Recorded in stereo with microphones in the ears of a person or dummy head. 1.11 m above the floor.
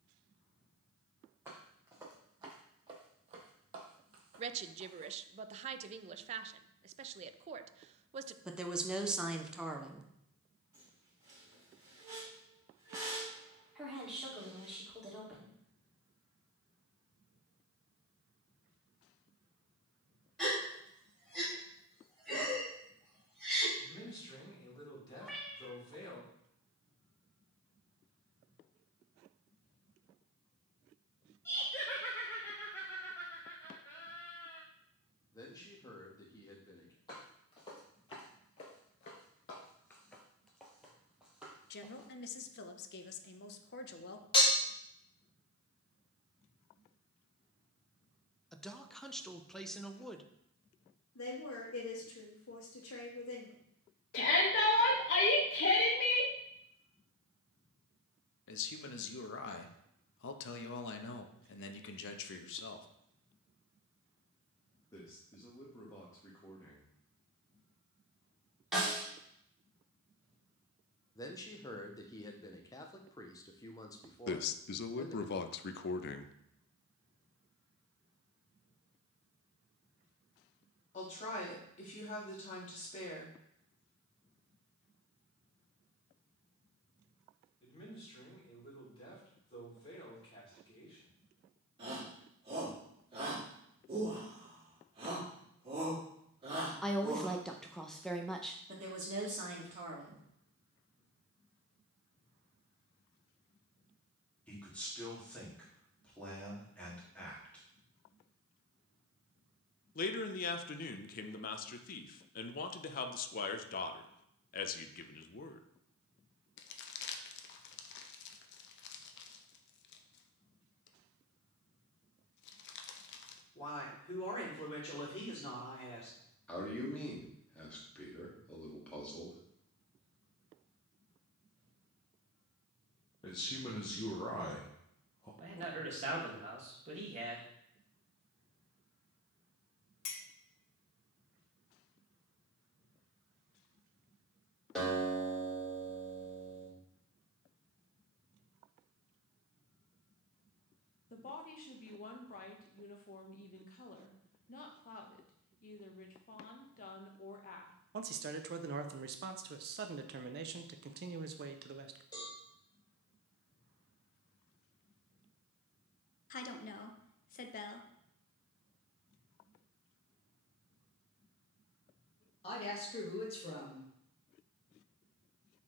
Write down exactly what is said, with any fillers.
Wretched gibberish, but the height of English fashion, especially at court, was to... But there was no sign of Tarling. Her hand shook a little as she pulled it open. Ministering a little deaf, though veiled. Then she heard that he had been a... General and Missus Phillips gave us a most cordial welcome. A dark, hunched old place in a wood. They were, it is true, forced to trade with England. Ten dollars? Are you kidding me? As human as you or I, I'll tell you all I know, and then you can judge for yourself. This is a LibriVox recording. Then she heard that he had been a Catholic priest a few months before. This is a LibriVox recording. I'll try it, if you have the time to spare. Administering a little deft, though veiled castigation. I always liked Doctor Cross very much. But there was no sign of Tarling. He could still think, plan, and act. Later in the afternoon came the master thief, and wanted to have the squire's daughter, as he had given his word. Why, who are influential if he is not, I asked. How do you mean? Asked Peter, a little puzzled. As human as you or I. Oh. I had not heard a sound in the house, but he had. The body should be one bright, uniform, even color, not clouded, either rich fawn, dun, or ash. Once he started toward the north in response to a sudden determination to continue his way to the west. I don't know, said Belle. I'd ask her who it's from.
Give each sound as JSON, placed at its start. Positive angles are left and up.
{"t": 1.4, "sound": "footsteps", "side_deg": -15, "distance_m": 3.0}
{"t": 4.4, "sound": "a woman speaking", "side_deg": -35, "distance_m": 0.5}
{"t": 8.4, "sound": "a woman speaking", "side_deg": -5, "distance_m": 0.6}
{"t": 10.7, "sound": "a squeak", "side_deg": -20, "distance_m": 3.5}
{"t": 13.8, "sound": "a woman speaking", "side_deg": 0, "distance_m": 2.5}
{"t": 20.4, "sound": "a gasp", "side_deg": 5, "distance_m": 3.5}
{"t": 23.8, "sound": "a man speaking", "side_deg": 25, "distance_m": 3.5}
{"t": 25.2, "sound": "a cat meowing", "side_deg": 0, "distance_m": 1.9}
{"t": 31.4, "sound": "laughter", "side_deg": 15, "distance_m": 3.0}
{"t": 35.3, "sound": "a man speaking", "side_deg": 20, "distance_m": 1.3}
{"t": 37.1, "sound": "footsteps", "side_deg": 25, "distance_m": 3.0}
{"t": 41.7, "sound": "a woman speaking", "side_deg": 55, "distance_m": 0.8}
{"t": 44.3, "sound": "dishes clattering", "side_deg": 25, "distance_m": 0.8}
{"t": 48.5, "sound": "a man speaking", "side_deg": 0, "distance_m": 0.6}
{"t": 51.1, "sound": "a woman speaking", "side_deg": 85, "distance_m": 1.5}
{"t": 54.1, "sound": "a shout", "side_deg": 50, "distance_m": 1.6}
{"t": 58.5, "sound": "a man speaking", "side_deg": 70, "distance_m": 0.8}
{"t": 64.9, "sound": "a man speaking", "side_deg": 15, "distance_m": 1.3}
{"t": 68.7, "sound": "a snare drum", "side_deg": 0, "distance_m": 2.5}
{"t": 71.2, "sound": "a man speaking", "side_deg": 15, "distance_m": 0.7}
{"t": 74.3, "sound": "a man speaking", "side_deg": 55, "distance_m": 0.6}
{"t": 80.9, "sound": "a woman speaking", "side_deg": 35, "distance_m": 1.7}
{"t": 87.6, "sound": "a man speaking", "side_deg": 25, "distance_m": 2.5}
{"t": 91.8, "sound": "a shout", "side_deg": -25, "distance_m": 2.5}
{"t": 96.8, "sound": "a woman speaking", "side_deg": 5, "distance_m": 0.6}
{"t": 98.7, "sound": "a woman speaking", "side_deg": -35, "distance_m": 1.9}
{"t": 104.5, "sound": "a man speaking", "side_deg": 5, "distance_m": 2.0}
{"t": 110.0, "sound": "a man speaking", "side_deg": 45, "distance_m": 0.7}
{"t": 116.6, "sound": "crumpling", "side_deg": 65, "distance_m": 0.8}
{"t": 123.5, "sound": "a man speaking", "side_deg": 30, "distance_m": 3.0}
{"t": 126.5, "sound": "a man speaking", "side_deg": 5, "distance_m": 1.8}
{"t": 133.2, "sound": "a man speaking", "side_deg": 20, "distance_m": 0.9}
{"t": 135.4, "sound": "a man speaking", "side_deg": -35, "distance_m": 1.9}
{"t": 140.1, "sound": "a clink", "side_deg": 75, "distance_m": 1.2}
{"t": 144.8, "sound": "a guitar", "side_deg": 0, "distance_m": 4.0}
{"t": 151.1, "sound": "a woman speaking", "side_deg": 40, "distance_m": 1.0}
{"t": 157.9, "sound": "a man speaking", "side_deg": -50, "distance_m": 0.5}
{"t": 162.1, "sound": "a cowbell", "side_deg": 20, "distance_m": 3.0}
{"t": 166.3, "sound": "a woman speaking", "side_deg": 45, "distance_m": 0.9}
{"t": 172.4, "sound": "a woman speaking", "side_deg": 35, "distance_m": 1.7}